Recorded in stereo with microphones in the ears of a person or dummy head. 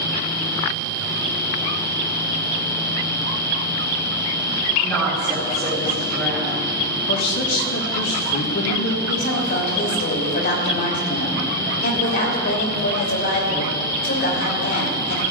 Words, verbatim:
Nonsense, Brown. For such speakers frequently... He telephoned hastily for Doctor Martino, and without waiting for his arrival, took up her pen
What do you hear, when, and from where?
4.8 s a woman speaking: 10° left (ahead or behind), 3.5 m
7.1 s a man speaking: 75° left (ahead or behind), 2.5 m
9.1 s a woman speaking: 60° left (ahead or behind), 3 m